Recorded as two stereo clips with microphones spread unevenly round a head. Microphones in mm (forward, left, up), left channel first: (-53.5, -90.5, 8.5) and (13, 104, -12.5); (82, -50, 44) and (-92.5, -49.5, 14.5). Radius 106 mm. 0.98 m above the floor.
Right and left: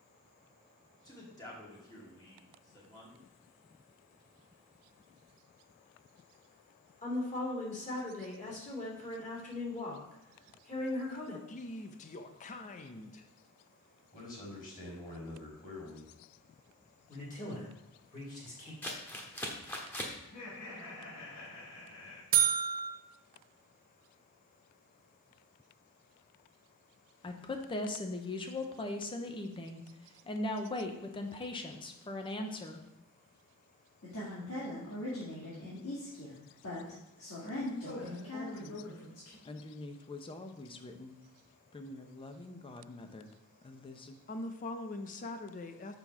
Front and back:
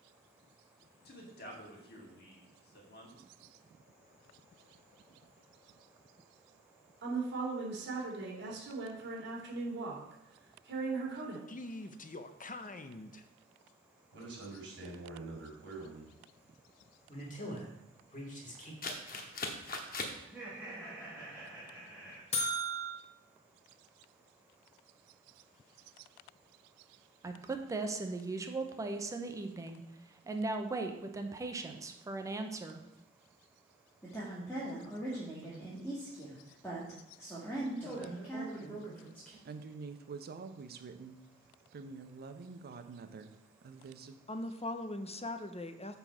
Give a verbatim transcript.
To the devil with your leave, said one. On the following Saturday, Esther went for an afternoon walk, carrying her kodak. Leave to your kind. Let us understand one another clearly. When Attila reached his kingdom. I put this in the usual place in the evening, and now wait with impatience for an answer. The tarantella originated in Ischia, but Sorrento in Capri. Underneath was always written, from your loving godmother, Elizabeth. On the following Saturday,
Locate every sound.
1.1 s a man speaking: 35° right, 2 m
7.0 s a woman speaking: 165° right, 3 m
11.5 s a man speaking: 50° right, 0.5 m
14.1 s a man speaking: 160° right, 4.5 m
17.1 s a man speaking: 50° right, 2.5 m
18.8 s crumpling: 30° right, 1.0 m
20.2 s laughter: 100° right, 2 m
22.3 s a buzzer: 30° left, 0.8 m
27.2 s a woman speaking: 160° right, 0.8 m
34.0 s a woman speaking: 80° right, 2 m
37.8 s a woman speaking: 80° right, 3 m
39.5 s a woman speaking: 175° right, 0.8 m
44.3 s a woman speaking: 55° right, 0.6 m